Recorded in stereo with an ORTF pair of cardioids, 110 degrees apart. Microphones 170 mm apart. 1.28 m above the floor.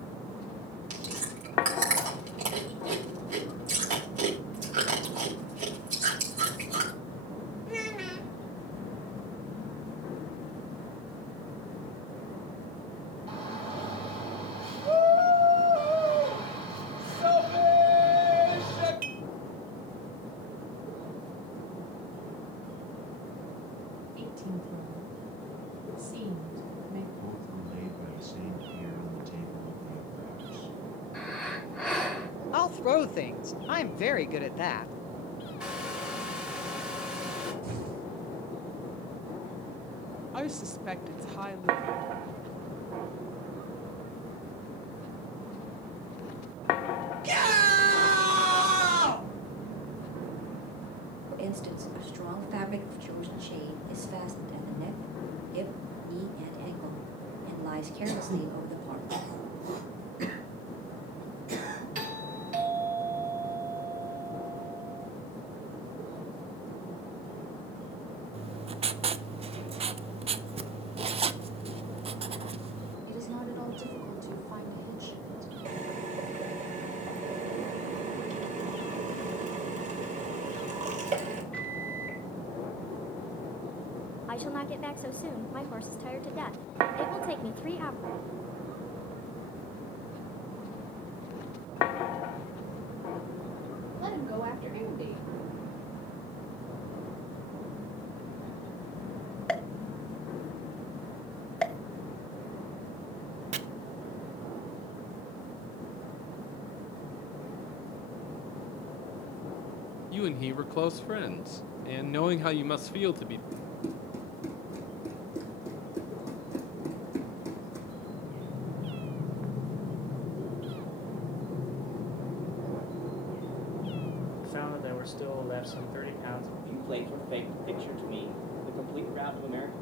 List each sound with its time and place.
0.9 s chewing: 50° right, 5.5 m
7.7 s a child speaking: 5° right, 0.9 m
13.3 s a shout: 35° right, 5.5 m
19.0 s dishes clattering: 55° right, 0.8 m
24.2 s a woman speaking: 70° right, 6 m
27.2 s a man speaking: 60° right, 7 m
31.1 s breathing: straight ahead, 4 m
32.5 s a woman speaking: 55° left, 0.5 m
35.6 s a hair dryer: 5° right, 2.5 m
37.6 s an explosion: 60° right, 2.5 m
40.3 s a woman speaking: 5° right, 0.8 m
47.2 s a scream: 55° right, 6.5 m
51.3 s a woman speaking: 70° right, 3 m
58.0 s throat clearing: 65° right, 4.5 m
62.0 s a doorbell: 50° right, 6.5 m
68.3 s writing: 35° right, 0.7 m
73.1 s a woman speaking: 20° right, 5 m
75.7 s a drill: 45° right, 2.5 m
81.5 s a microwave: 5° left, 2 m
84.3 s a woman speaking: 10° left, 1.0 m
94.0 s a woman speaking: 40° right, 3 m
99.5 s a pop: 5° left, 1.1 m
103.5 s chopping: 40° right, 0.7 m
110.1 s a man speaking: 65° left, 0.6 m
113.5 s running footsteps: 15° right, 4 m
118.0 s breathing: 30° left, 0.9 m
124.4 s a man speaking: 25° left, 1.8 m
126.6 s a man speaking: 30° right, 3.5 m